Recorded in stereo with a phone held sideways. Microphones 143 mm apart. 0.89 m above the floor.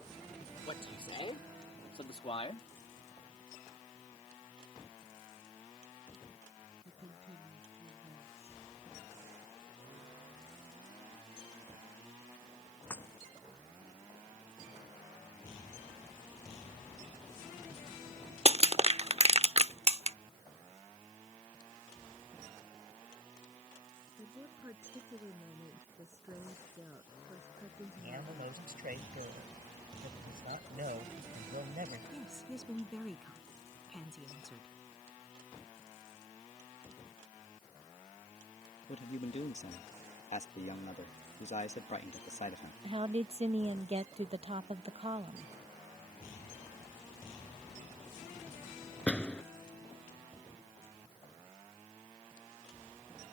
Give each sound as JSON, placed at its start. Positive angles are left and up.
{"t": 0.7, "sound": "a man speaking", "side_deg": 40}
{"t": 6.8, "sound": "a woman speaking", "side_deg": -45}
{"t": 12.9, "sound": "breaking glass", "side_deg": 15}
{"t": 18.4, "sound": "crushing", "side_deg": -45}
{"t": 24.2, "sound": "a woman speaking", "side_deg": -20}
{"t": 28.0, "sound": "a man speaking", "side_deg": -80}
{"t": 32.1, "sound": "a woman speaking", "side_deg": 0}
{"t": 38.9, "sound": "a man speaking", "side_deg": 50}
{"t": 42.8, "sound": "a woman speaking", "side_deg": -45}
{"t": 49.1, "sound": "a door slam", "side_deg": 10}